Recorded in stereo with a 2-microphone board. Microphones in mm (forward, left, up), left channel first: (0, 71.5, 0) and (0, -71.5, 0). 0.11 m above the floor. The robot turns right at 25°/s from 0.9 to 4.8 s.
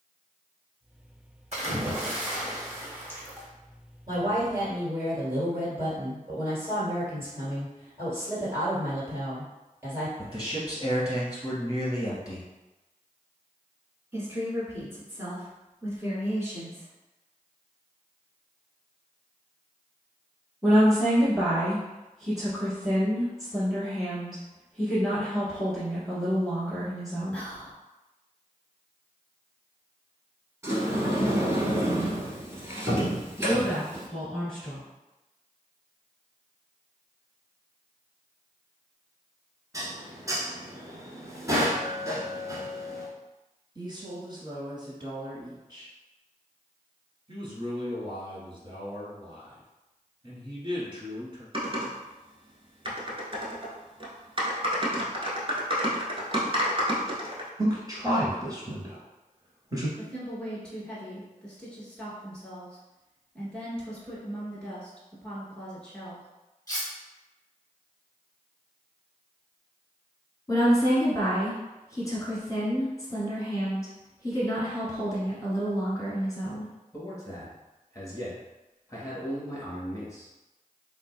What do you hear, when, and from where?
1.5 s a splash: 55° right, 1.4 m; by 3.5 s 5° right, 1.4 m
4.1 s a woman speaking: 30° right (ahead or behind), 2.0 m; by 10.1 s 15° right (ahead or behind), 2.0 m
10.2 s a man speaking: 25° left (ahead or behind), 1.6 m
14.1 s a woman speaking: 15° right (ahead or behind), 1.4 m
20.6 s a woman speaking: centre (ahead or behind), 1.4 m
27.3 s whispering: 5° left (ahead or behind), 1.4 m
30.6 s a sliding door: 20° right (ahead or behind), 1.0 m
33.4 s a woman speaking: 5° left (ahead or behind), 1.4 m
39.7 s dishes clattering: 25° right (ahead or behind), 0.8 m
43.8 s a woman speaking: 30° right (ahead or behind), 1.4 m
47.3 s a man speaking: 35° right (ahead or behind), 1.5 m
51.5 s typing on a keyboard: 40° right (ahead or behind), 0.8 m
57.6 s a man speaking: 25° right (ahead or behind), 1.3 m
60.0 s a woman speaking: 5° left (ahead or behind), 1.5 m
66.7 s cutlery clinking: 25° left (ahead or behind), 1.5 m
70.5 s a woman speaking: 25° left (ahead or behind), 1.2 m
76.9 s a man speaking: 25° left (ahead or behind), 1.5 m